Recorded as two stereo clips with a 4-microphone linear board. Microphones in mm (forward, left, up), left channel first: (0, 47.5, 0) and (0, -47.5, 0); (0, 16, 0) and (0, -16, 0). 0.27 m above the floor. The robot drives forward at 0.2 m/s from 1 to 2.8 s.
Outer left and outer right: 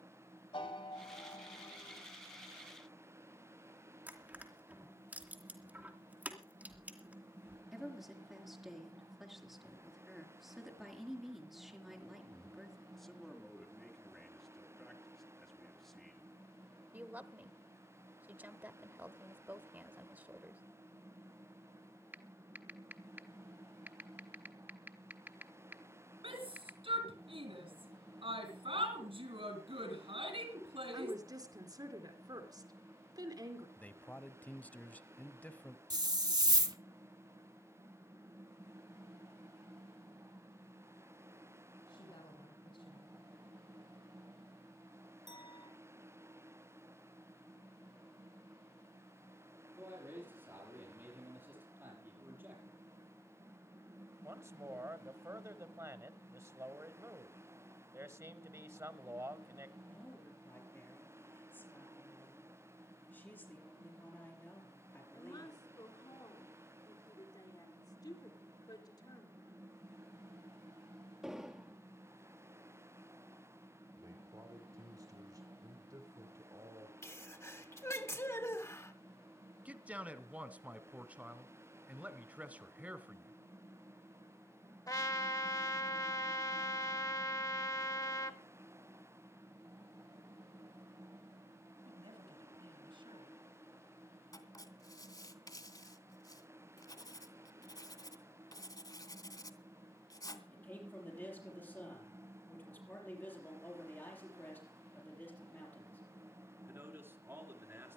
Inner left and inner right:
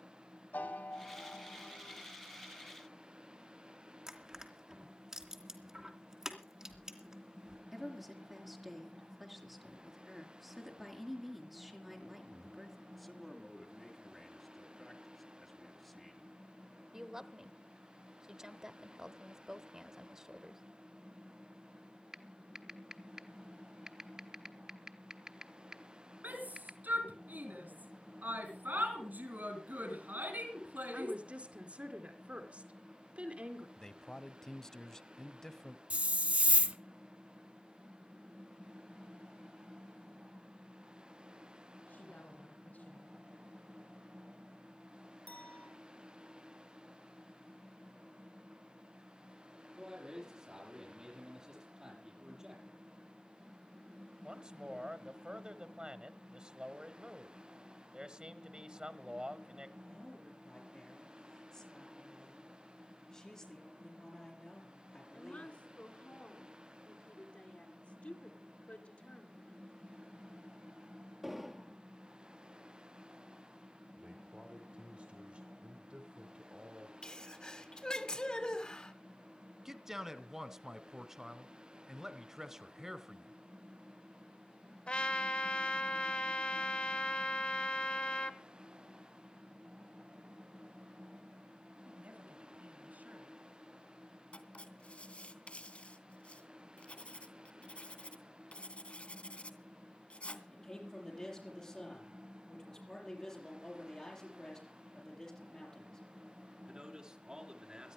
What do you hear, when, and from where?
0.5 s a piano: 70° left (ahead or behind), 1.7 m; by 2.0 s 75° left (ahead or behind), 1.6 m
4.1 s crushing: 15° right (ahead or behind), 2.5 m
7.7 s a woman speaking: centre (ahead or behind), 4 m
12.9 s a man speaking: 5° left (ahead or behind), 3.5 m
16.9 s a woman speaking: 20° right (ahead or behind), 1.0 m
22.1 s typing on a keyboard: 20° right (ahead or behind), 1.0 m
26.2 s a shout: 70° right (ahead or behind), 4.5 m
30.9 s a woman speaking: 45° right (ahead or behind), 3.5 m
33.8 s a man speaking: 15° left (ahead or behind), 0.9 m
35.9 s a hiss: 45° right (ahead or behind), 0.8 m
41.9 s a woman speaking: 65° left (ahead or behind), 2.5 m
45.3 s a clink: 55° left (ahead or behind), 5.5 m
49.8 s a man speaking: 20° right (ahead or behind), 6.5 m
54.2 s a man speaking: 30° right (ahead or behind), 1.1 m
59.9 s a woman speaking: 20° left (ahead or behind), 6 m
65.1 s a woman speaking: 45° left (ahead or behind), 3.5 m
71.2 s an explosion: 5° right (ahead or behind), 1.0 m
74.0 s a man speaking: 40° right (ahead or behind), 1.7 m
77.0 s a sneeze: 30° left (ahead or behind), 1.6 m
79.7 s a man speaking: 15° right (ahead or behind), 1.1 m
84.9 s a trumpet: 40° left (ahead or behind), 1.4 m
91.8 s a woman speaking: 65° right (ahead or behind), 4 m
94.3 s writing: 40° left (ahead or behind), 1.9 m
100.5 s a man speaking: 20° left (ahead or behind), 6 m
106.7 s a man speaking: 25° right (ahead or behind), 4 m